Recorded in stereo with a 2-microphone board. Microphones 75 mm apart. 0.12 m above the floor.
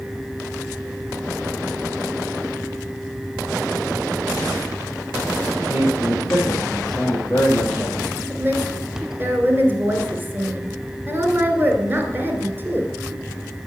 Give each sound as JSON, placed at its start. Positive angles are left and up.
{"t": 5.6, "sound": "a man speaking", "side_deg": 5, "distance_m": 5.0}
{"t": 8.3, "sound": "a woman speaking", "side_deg": -30, "distance_m": 2.0}